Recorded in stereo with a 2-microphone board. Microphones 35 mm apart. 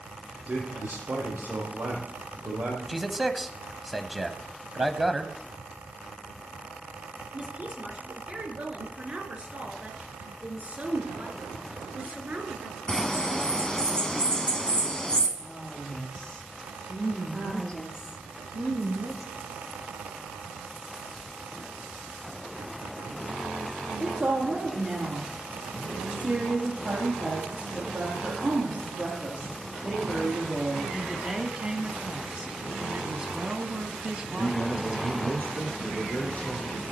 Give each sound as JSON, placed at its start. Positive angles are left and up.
{"t": 0.5, "sound": "a man speaking", "side_deg": -75, "distance_m": 6.5}
{"t": 2.9, "sound": "a man speaking", "side_deg": -10, "distance_m": 1.0}
{"t": 7.3, "sound": "a woman speaking", "side_deg": -40, "distance_m": 3.0}
{"t": 12.9, "sound": "a bird", "side_deg": 25, "distance_m": 2.0}
{"t": 15.4, "sound": "a woman speaking", "side_deg": 30, "distance_m": 4.5}
{"t": 17.3, "sound": "a woman speaking", "side_deg": -20, "distance_m": 4.0}
{"t": 24.0, "sound": "a woman speaking", "side_deg": -65, "distance_m": 7.0}
{"t": 30.9, "sound": "a woman speaking", "side_deg": -30, "distance_m": 1.5}
{"t": 34.3, "sound": "a man speaking", "side_deg": 50, "distance_m": 5.0}